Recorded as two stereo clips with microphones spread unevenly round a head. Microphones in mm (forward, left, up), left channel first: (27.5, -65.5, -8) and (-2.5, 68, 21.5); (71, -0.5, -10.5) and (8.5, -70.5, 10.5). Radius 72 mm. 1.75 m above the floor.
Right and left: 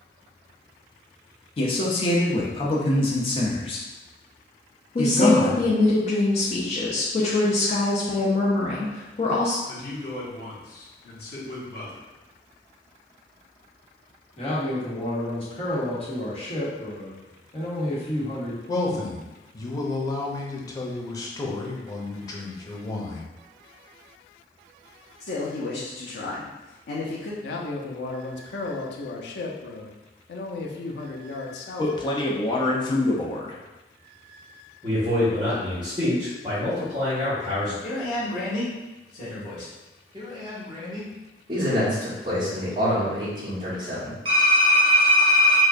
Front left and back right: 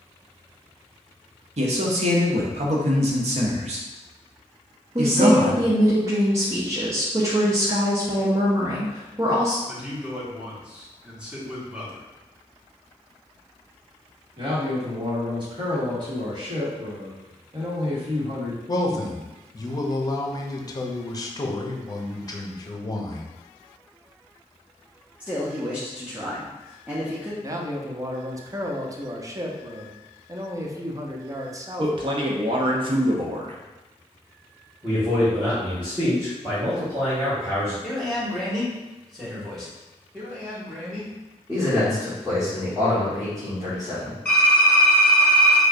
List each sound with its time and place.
1.6 s a man speaking: 135° right, 0.8 m
5.0 s a woman speaking: 125° right, 0.6 m
9.7 s a man speaking: 55° right, 1.3 m
14.4 s a man speaking: 135° right, 1.2 m
18.7 s a man speaking: 5° right, 0.7 m
25.2 s a man speaking: 60° right, 0.7 m
27.4 s a man speaking: 75° right, 0.7 m
31.8 s a man speaking: 145° right, 0.6 m
34.8 s a man speaking: 150° left, 1.2 m
37.8 s a man speaking: 40° right, 1.5 m
40.1 s a man speaking: 155° left, 1.3 m
41.5 s a man speaking: 160° left, 1.4 m
44.2 s typing on a keyboard: 135° left, 0.9 m